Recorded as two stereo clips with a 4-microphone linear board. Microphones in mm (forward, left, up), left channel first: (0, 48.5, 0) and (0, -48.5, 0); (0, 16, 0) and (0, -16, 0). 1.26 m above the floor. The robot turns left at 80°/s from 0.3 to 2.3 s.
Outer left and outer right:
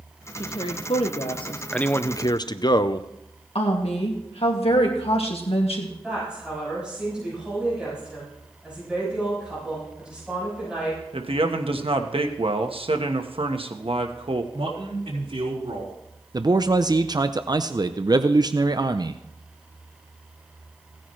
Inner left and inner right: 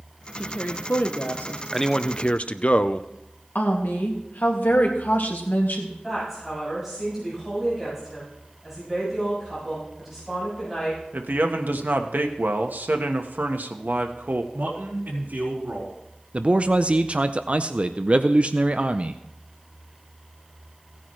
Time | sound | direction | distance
0.4 | a woman speaking | 150° left | 0.8 m
1.7 | a man speaking | 170° left | 0.6 m
3.5 | a woman speaking | 80° left | 2 m
6.0 | a woman speaking | 10° right (ahead or behind) | 7.5 m
11.1 | a man speaking | 70° right (ahead or behind) | 1.2 m
14.5 | a man speaking | 85° right | 4.5 m
16.3 | a man speaking | 40° right (ahead or behind) | 0.5 m